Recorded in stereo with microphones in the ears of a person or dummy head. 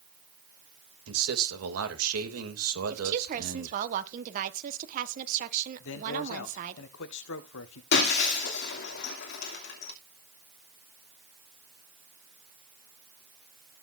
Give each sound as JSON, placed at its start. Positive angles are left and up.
{"t": 1.1, "sound": "a man speaking", "side_deg": -90, "distance_m": 2.5}
{"t": 2.9, "sound": "a woman speaking", "side_deg": -45, "distance_m": 1.4}
{"t": 5.8, "sound": "a man speaking", "side_deg": 70, "distance_m": 1.4}
{"t": 7.9, "sound": "breaking glass", "side_deg": 55, "distance_m": 2.5}